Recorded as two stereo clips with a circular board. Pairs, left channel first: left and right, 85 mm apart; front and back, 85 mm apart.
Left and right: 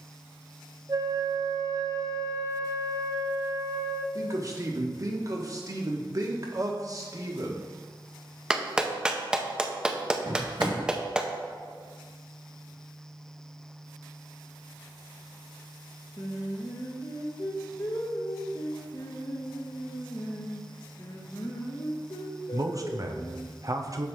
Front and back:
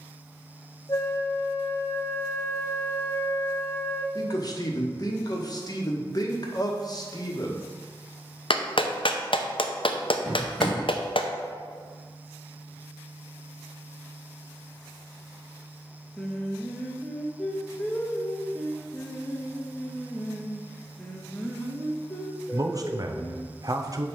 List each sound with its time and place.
0.9 s a flute: 45° right, 0.7 m
4.2 s a man speaking: 40° right, 1.2 m
8.5 s a clap: 10° right, 0.6 m
10.2 s a drawer: 85° right, 3 m
16.2 s singing: 80° left, 1.1 m
22.5 s a man speaking: 135° right, 0.8 m